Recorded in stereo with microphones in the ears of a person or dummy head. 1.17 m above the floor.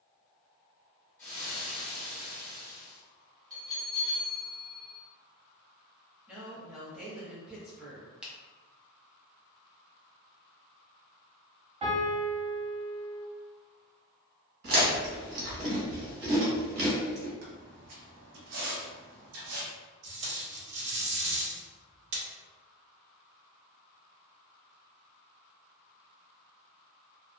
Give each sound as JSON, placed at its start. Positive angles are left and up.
{"t": 1.2, "sound": "frying", "side_deg": 10, "distance_m": 1.6}
{"t": 3.5, "sound": "a bell", "side_deg": -25, "distance_m": 1.3}
{"t": 6.3, "sound": "a woman speaking", "side_deg": -5, "distance_m": 0.8}
{"t": 8.2, "sound": "a finger snap", "side_deg": -5, "distance_m": 0.6}
{"t": 11.8, "sound": "a piano", "side_deg": -20, "distance_m": 0.8}
{"t": 14.6, "sound": "chewing", "side_deg": -60, "distance_m": 1.5}
{"t": 17.4, "sound": "a squeak", "side_deg": -65, "distance_m": 0.8}
{"t": 20.0, "sound": "tape being pulled", "side_deg": -35, "distance_m": 1.1}